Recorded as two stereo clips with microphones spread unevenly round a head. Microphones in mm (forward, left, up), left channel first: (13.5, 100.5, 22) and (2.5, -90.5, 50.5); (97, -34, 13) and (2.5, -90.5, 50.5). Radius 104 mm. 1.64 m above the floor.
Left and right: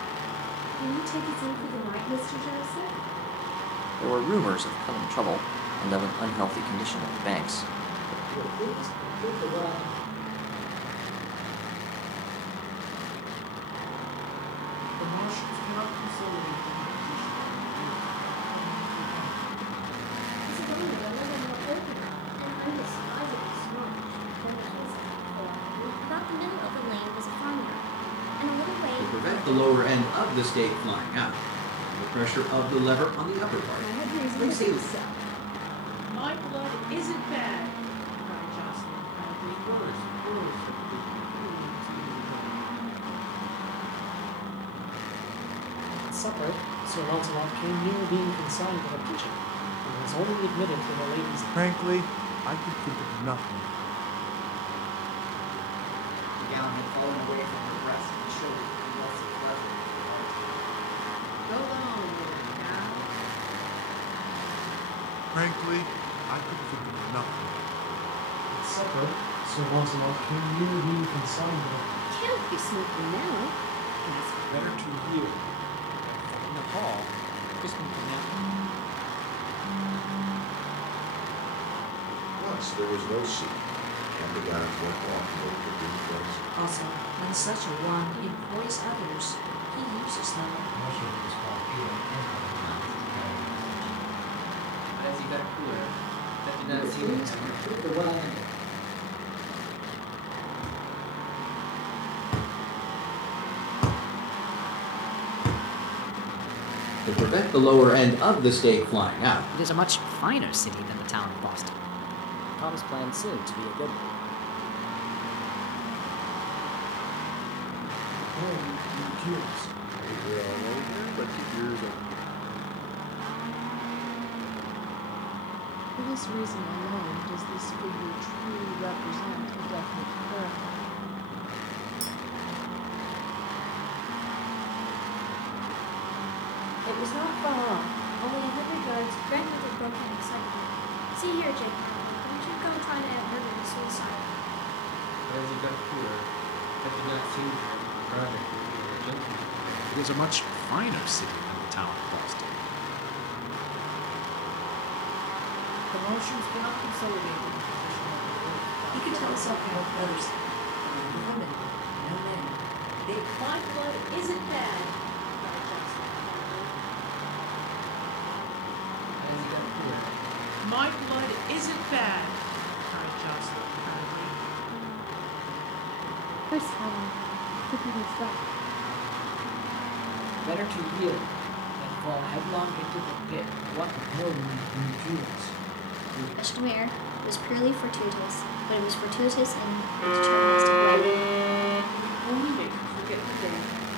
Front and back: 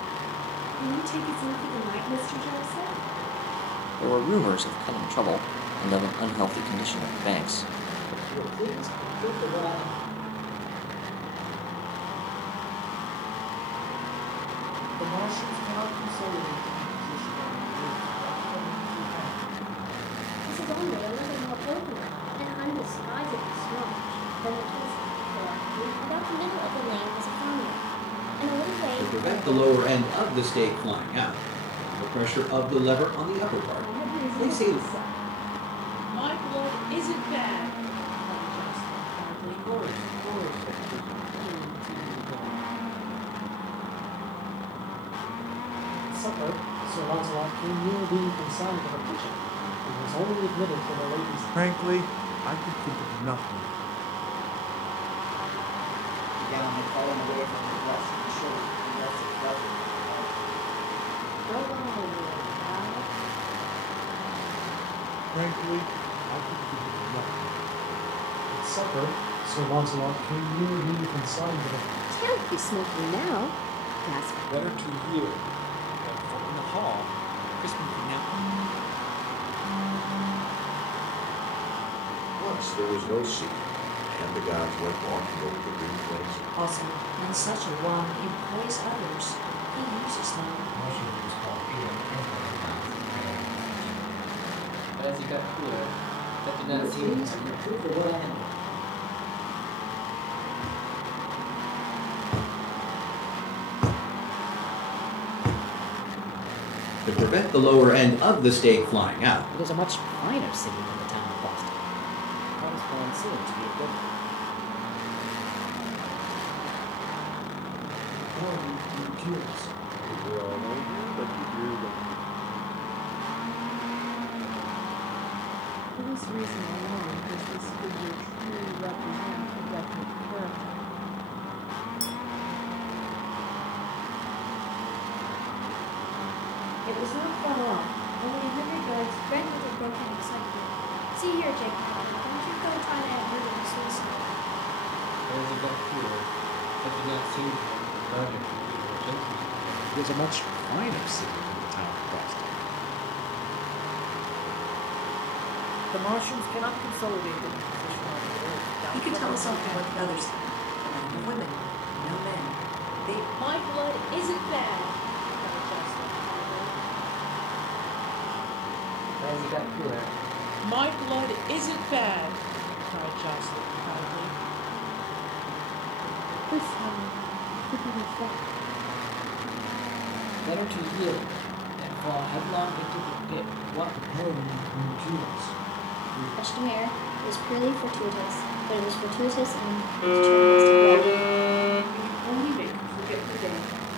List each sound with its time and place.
0.8 s a woman speaking: 15° left, 4 m
4.0 s a man speaking: 10° right, 0.9 m
8.2 s a man speaking: 15° left, 5 m
15.0 s a man speaking: 100° right, 3.5 m
20.5 s a woman speaking: 50° right, 4.5 m
26.0 s a woman speaking: 120° right, 1.4 m
29.0 s a man speaking: 125° right, 3 m
33.8 s a woman speaking: 145° left, 0.5 m
36.1 s a woman speaking: 5° right, 4.5 m
39.4 s a man speaking: 110° right, 2 m
46.0 s a man speaking: 150° left, 1.5 m
51.5 s a man speaking: 150° right, 0.5 m
56.4 s a man speaking: 60° left, 2 m
61.5 s a woman speaking: 120° left, 1.2 m
65.3 s a man speaking: 100° left, 0.6 m
68.5 s a man speaking: 105° right, 2 m
72.0 s a woman speaking: 40° right, 0.7 m
74.5 s a man speaking: 105° right, 1.4 m
76.5 s a man speaking: 25° left, 0.6 m
78.3 s a phone buzzing: 165° right, 1.1 m
82.4 s a man speaking: 45° right, 5.5 m
86.5 s a woman speaking: 135° right, 1.9 m
90.7 s a man speaking: 40° right, 6.5 m
95.0 s a man speaking: 115° right, 3 m
96.7 s a man speaking: 165° right, 3 m
100.6 s a thud: 155° left, 2 m
107.1 s a man speaking: 15° left, 1.8 m
109.5 s a man speaking: 90° left, 0.6 m
112.6 s a man speaking: 160° left, 0.6 m
118.2 s a man speaking: 150° right, 1.7 m
120.0 s a man speaking: 125° left, 0.6 m
126.0 s a woman speaking: 160° left, 0.6 m
132.0 s a clink: 55° right, 2.5 m
136.9 s a woman speaking: 160° left, 1.7 m
139.3 s a woman speaking: 50° left, 1.4 m
145.3 s a man speaking: 120° right, 3.5 m
149.9 s a man speaking: 75° left, 0.6 m
155.9 s a man speaking: 50° right, 1.7 m
158.9 s a woman speaking: 40° right, 4 m
163.3 s a woman speaking: 20° right, 5 m
169.2 s a man speaking: 75° right, 2.5 m
170.6 s a woman speaking: 115° right, 1.3 m
176.5 s a woman speaking: straight behind, 0.5 m
180.5 s a man speaking: 5° right, 2 m
184.0 s a man speaking: 145° right, 2.5 m
186.4 s a woman speaking: 75° left, 1.1 m
190.0 s a violin: 15° right, 3 m
191.9 s a woman speaking: 160° right, 3 m